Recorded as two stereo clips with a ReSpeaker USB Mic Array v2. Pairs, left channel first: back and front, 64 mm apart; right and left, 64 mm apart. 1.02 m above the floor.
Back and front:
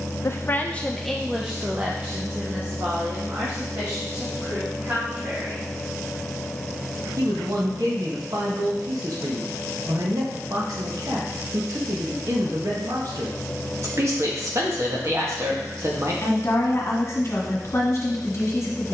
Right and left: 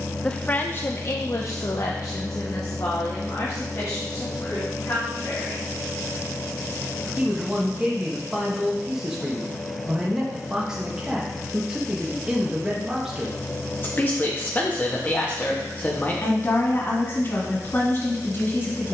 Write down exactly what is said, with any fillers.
The French and English selections in this volume are sufficient to prove the contrary. He was the one who gave me the five gold pieces for you when I met the fox and the cat who took you to the inn of the Red Lobster. It's beastly expensive at the Astor, said Mike. And Daria Alexandrovna plunged into the duties of the day.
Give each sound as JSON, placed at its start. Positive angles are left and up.
{"t": 0.2, "sound": "a woman speaking", "azimuth_deg": -160, "distance_m": 0.5}
{"t": 7.2, "sound": "a man speaking", "azimuth_deg": 10, "distance_m": 1.3}
{"t": 13.8, "sound": "a woman speaking", "azimuth_deg": -35, "distance_m": 1.8}
{"t": 16.2, "sound": "a woman speaking", "azimuth_deg": -130, "distance_m": 1.6}